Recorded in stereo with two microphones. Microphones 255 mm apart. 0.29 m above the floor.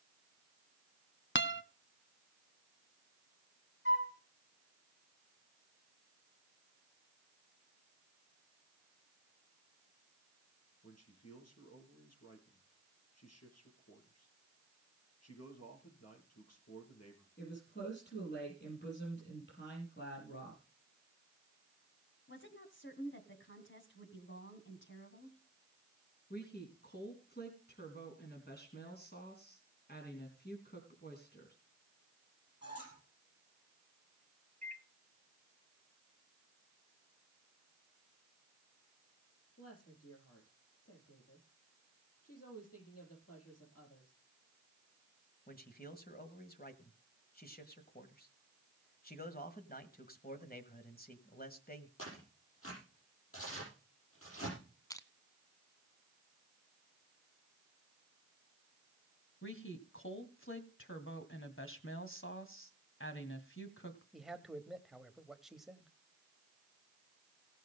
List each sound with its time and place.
1.4 s a guitar: 45° left (ahead or behind), 0.6 m
3.9 s a flute: 50° left (ahead or behind), 3 m
10.8 s a man speaking: 75° left (ahead or behind), 6 m
17.4 s a woman speaking: 45° left (ahead or behind), 7.5 m
22.3 s a woman speaking: 50° left (ahead or behind), 2.5 m
26.3 s a woman speaking: 40° left (ahead or behind), 3.5 m
32.6 s a squeak: 65° left (ahead or behind), 3 m
34.6 s a microwave: 30° right (ahead or behind), 0.9 m
39.6 s a woman speaking: 65° left (ahead or behind), 8 m
45.5 s a man speaking: 35° left (ahead or behind), 1.5 m
52.0 s tearing paper: 60° left (ahead or behind), 6 m
54.9 s crushing: 15° left (ahead or behind), 0.6 m
59.4 s a woman speaking: 50° left (ahead or behind), 1.9 m
64.1 s a man speaking: centre (ahead or behind), 1.1 m